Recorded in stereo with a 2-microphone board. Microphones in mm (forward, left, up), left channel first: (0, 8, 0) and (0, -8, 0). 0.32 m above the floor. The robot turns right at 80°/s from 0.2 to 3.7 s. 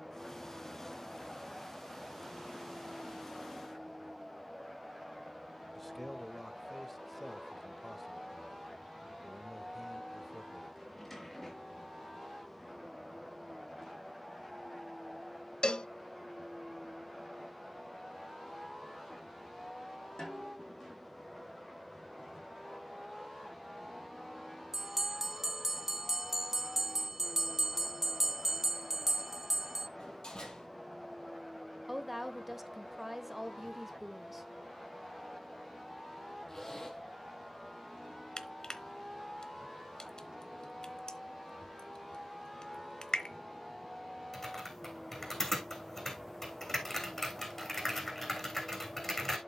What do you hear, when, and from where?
5.8 s a man speaking: 5° left (ahead or behind), 1.0 m
10.9 s a drawer: 10° left (ahead or behind), 4 m
15.6 s a cowbell: 65° left (ahead or behind), 0.5 m
20.2 s a snare drum: 50° left (ahead or behind), 7 m
24.7 s a bell: 20° right (ahead or behind), 0.7 m
30.0 s a door slam: 50° left (ahead or behind), 5.5 m
31.9 s a woman speaking: 10° right (ahead or behind), 1.0 m
36.5 s a zipper: 20° left (ahead or behind), 5.5 m
38.4 s crushing: 50° left (ahead or behind), 0.9 m
44.3 s typing on a keyboard: 20° left (ahead or behind), 3 m